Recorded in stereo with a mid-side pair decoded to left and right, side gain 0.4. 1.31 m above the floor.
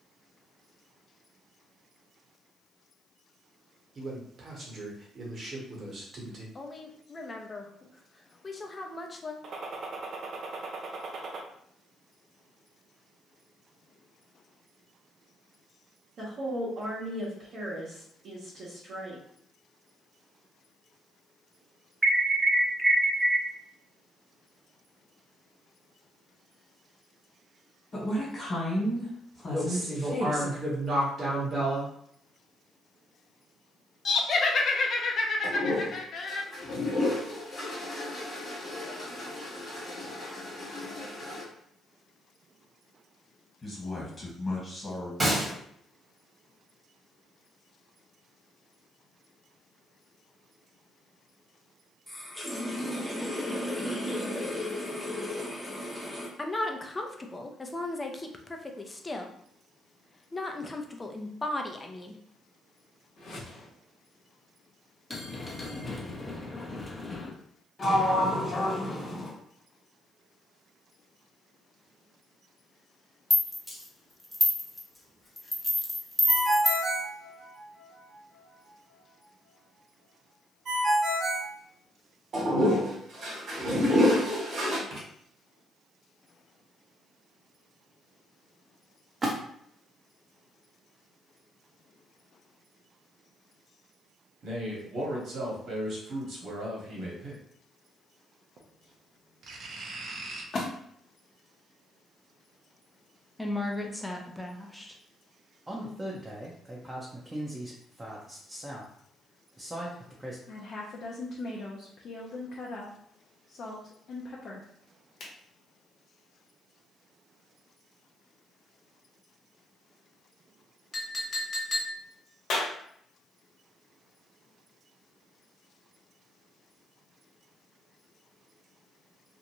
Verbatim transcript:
He went passenger in the ship with us, Timothy. Only remember, we shall have much luck. The whole army of Paris is to strike. But what a kind, pleasant no single face. Arm could have knocked down Bella. His wife took much sorrow. I'm not uncomfortable as long as I keep perfectly still. Not uncomfortable in body, I mean. Nay, war itself bears fruits whereof he may pick. And Margaret sat abashed. On the third day, they passed Mackenzie's farthest south, the site of the present. And half a dozen tomatoes, peeled and cut up, salt and pepper.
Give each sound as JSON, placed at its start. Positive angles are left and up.
{"t": 4.0, "sound": "a man speaking", "azimuth_deg": -50, "distance_m": 1.2}
{"t": 6.5, "sound": "a woman speaking", "azimuth_deg": 30, "distance_m": 0.6}
{"t": 9.4, "sound": "a gunshot", "azimuth_deg": -60, "distance_m": 0.6}
{"t": 16.2, "sound": "a woman speaking", "azimuth_deg": -65, "distance_m": 1.0}
{"t": 22.0, "sound": "an alarm", "azimuth_deg": -20, "distance_m": 0.6}
{"t": 27.9, "sound": "a woman speaking", "azimuth_deg": 40, "distance_m": 1.4}
{"t": 29.5, "sound": "a woman speaking", "azimuth_deg": -45, "distance_m": 1.1}
{"t": 34.0, "sound": "laughter", "azimuth_deg": 60, "distance_m": 0.6}
{"t": 35.4, "sound": "a toilet flushing", "azimuth_deg": 45, "distance_m": 1.3}
{"t": 43.6, "sound": "a man speaking", "azimuth_deg": 35, "distance_m": 1.5}
{"t": 45.2, "sound": "a gunshot", "azimuth_deg": -30, "distance_m": 1.2}
{"t": 52.1, "sound": "a running tap", "azimuth_deg": 5, "distance_m": 0.8}
{"t": 56.4, "sound": "a woman speaking", "azimuth_deg": 20, "distance_m": 0.5}
{"t": 63.2, "sound": "a whoosh", "azimuth_deg": 60, "distance_m": 1.0}
{"t": 65.1, "sound": "a bell", "azimuth_deg": 20, "distance_m": 0.7}
{"t": 67.8, "sound": "a sliding door", "azimuth_deg": 40, "distance_m": 1.4}
{"t": 73.3, "sound": "a rattle", "azimuth_deg": 5, "distance_m": 0.7}
{"t": 76.3, "sound": "a ringtone", "azimuth_deg": -60, "distance_m": 0.9}
{"t": 82.3, "sound": "a toilet flushing", "azimuth_deg": -60, "distance_m": 1.4}
{"t": 84.9, "sound": "writing", "azimuth_deg": -60, "distance_m": 1.4}
{"t": 89.2, "sound": "a splash", "azimuth_deg": -40, "distance_m": 0.8}
{"t": 94.4, "sound": "a man speaking", "azimuth_deg": -65, "distance_m": 1.2}
{"t": 98.6, "sound": "writing", "azimuth_deg": -70, "distance_m": 0.6}
{"t": 100.5, "sound": "a splash", "azimuth_deg": 50, "distance_m": 0.8}
{"t": 103.4, "sound": "a woman speaking", "azimuth_deg": 5, "distance_m": 0.7}
{"t": 105.7, "sound": "a man speaking", "azimuth_deg": -20, "distance_m": 0.7}
{"t": 110.5, "sound": "a woman speaking", "azimuth_deg": 55, "distance_m": 0.6}
{"t": 115.2, "sound": "a finger snap", "azimuth_deg": 65, "distance_m": 0.9}
{"t": 120.9, "sound": "a clink", "azimuth_deg": 40, "distance_m": 1.5}
{"t": 122.5, "sound": "a clap", "azimuth_deg": 70, "distance_m": 1.0}